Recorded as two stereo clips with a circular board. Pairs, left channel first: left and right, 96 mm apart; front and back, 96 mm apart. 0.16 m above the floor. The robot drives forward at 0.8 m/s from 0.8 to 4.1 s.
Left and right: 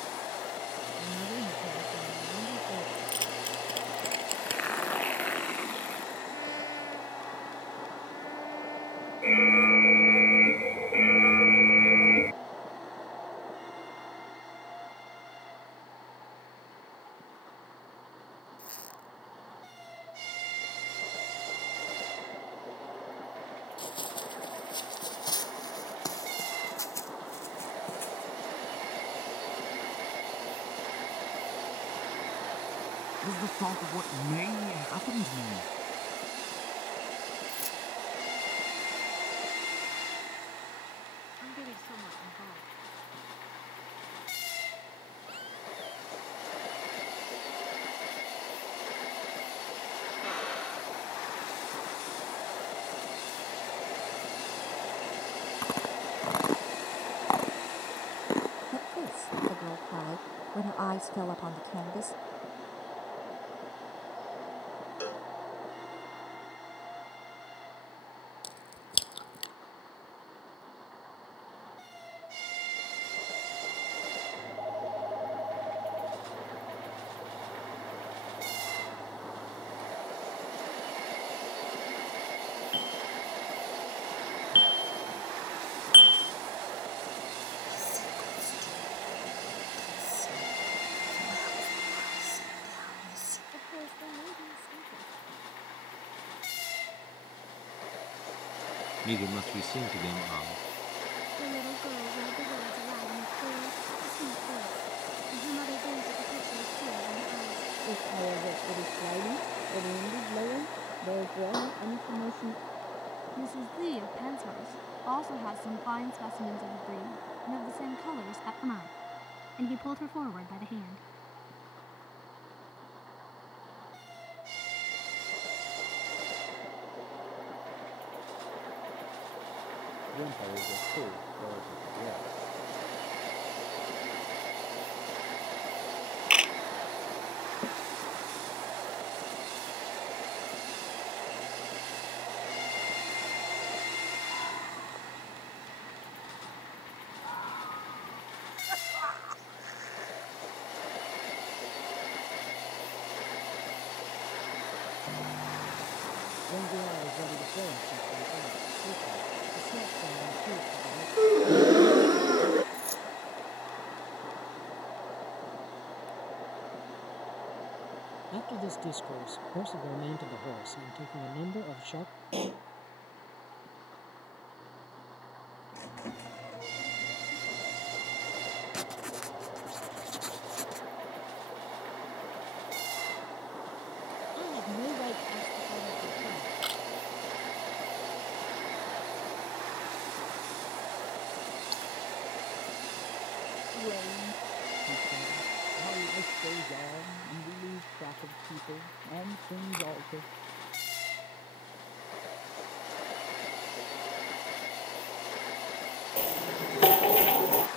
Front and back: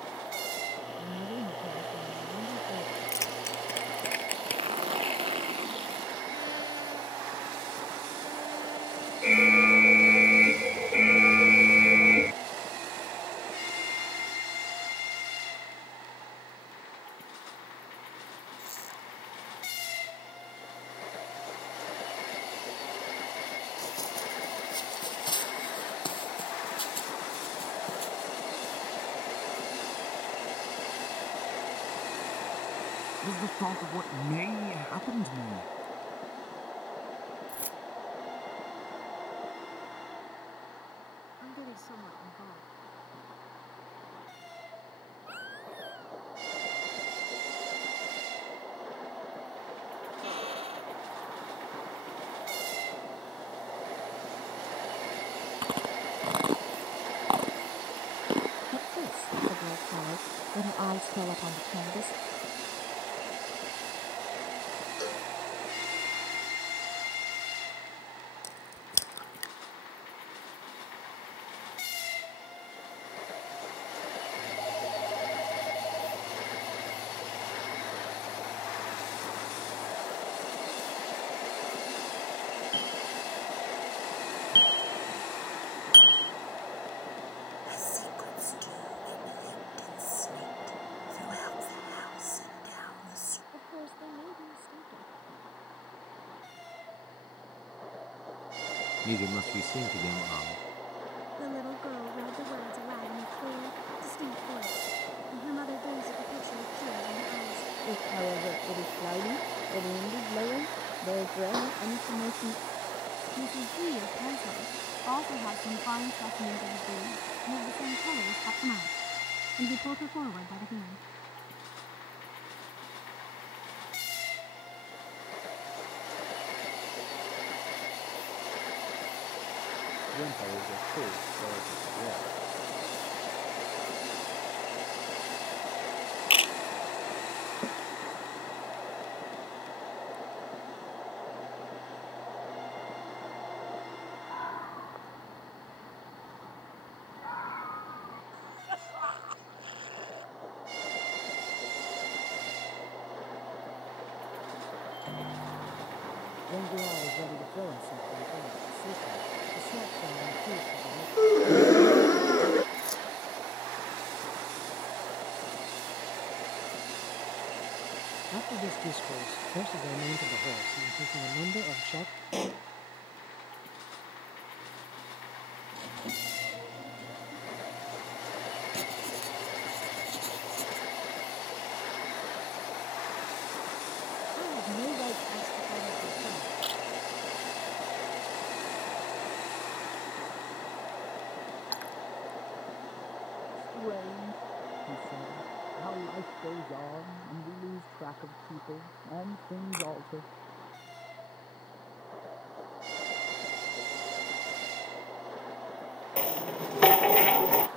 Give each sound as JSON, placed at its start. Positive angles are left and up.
{"t": 1.0, "sound": "a woman speaking", "azimuth_deg": 175}
{"t": 3.0, "sound": "keys jangling", "azimuth_deg": -55}
{"t": 4.3, "sound": "tearing paper", "azimuth_deg": 165}
{"t": 6.3, "sound": "a trumpet", "azimuth_deg": 140}
{"t": 9.2, "sound": "an alarm", "azimuth_deg": 105}
{"t": 18.6, "sound": "a squeak", "azimuth_deg": 15}
{"t": 23.8, "sound": "running footsteps", "azimuth_deg": 55}
{"t": 33.2, "sound": "a man speaking", "azimuth_deg": 50}
{"t": 37.5, "sound": "keys jangling", "azimuth_deg": -175}
{"t": 41.4, "sound": "a woman speaking", "azimuth_deg": 15}
{"t": 45.3, "sound": "a baby crying", "azimuth_deg": -110}
{"t": 50.2, "sound": "a drill", "azimuth_deg": 170}
{"t": 55.6, "sound": "chewing", "azimuth_deg": 145}
{"t": 58.7, "sound": "a woman speaking", "azimuth_deg": 155}
{"t": 65.0, "sound": "a cowbell", "azimuth_deg": 25}
{"t": 68.4, "sound": "a crack", "azimuth_deg": 65}
{"t": 74.4, "sound": "a phone ringing", "azimuth_deg": -35}
{"t": 82.7, "sound": "a bell", "azimuth_deg": -155}
{"t": 87.7, "sound": "whispering", "azimuth_deg": -55}
{"t": 93.5, "sound": "a woman speaking", "azimuth_deg": 155}
{"t": 99.0, "sound": "a man speaking", "azimuth_deg": 10}
{"t": 101.4, "sound": "a woman speaking", "azimuth_deg": -130}
{"t": 107.8, "sound": "a woman speaking", "azimuth_deg": -85}
{"t": 111.5, "sound": "a clap", "azimuth_deg": 135}
{"t": 113.4, "sound": "a woman speaking", "azimuth_deg": -20}
{"t": 118.6, "sound": "a woman speaking", "azimuth_deg": 5}
{"t": 130.1, "sound": "a man speaking", "azimuth_deg": -55}
{"t": 136.3, "sound": "a camera shutter", "azimuth_deg": -10}
{"t": 137.6, "sound": "a snare drum", "azimuth_deg": -50}
{"t": 144.3, "sound": "a scream", "azimuth_deg": 55}
{"t": 148.3, "sound": "a cough", "azimuth_deg": -150}
{"t": 154.9, "sound": "a microwave", "azimuth_deg": 25}
{"t": 156.5, "sound": "a man speaking", "azimuth_deg": 70}
{"t": 161.2, "sound": "a gasp", "azimuth_deg": -50}
{"t": 162.7, "sound": "keys jangling", "azimuth_deg": -85}
{"t": 168.3, "sound": "a man speaking", "azimuth_deg": 80}
{"t": 172.3, "sound": "a pop", "azimuth_deg": -90}
{"t": 175.7, "sound": "a squeak", "azimuth_deg": 155}
{"t": 178.7, "sound": "writing", "azimuth_deg": -175}
{"t": 184.3, "sound": "a woman speaking", "azimuth_deg": 55}
{"t": 186.6, "sound": "a camera shutter", "azimuth_deg": -175}
{"t": 191.7, "sound": "a splash", "azimuth_deg": -70}
{"t": 193.6, "sound": "a man speaking", "azimuth_deg": 70}
{"t": 199.7, "sound": "a camera shutter", "azimuth_deg": 145}
{"t": 206.2, "sound": "a rattle", "azimuth_deg": 80}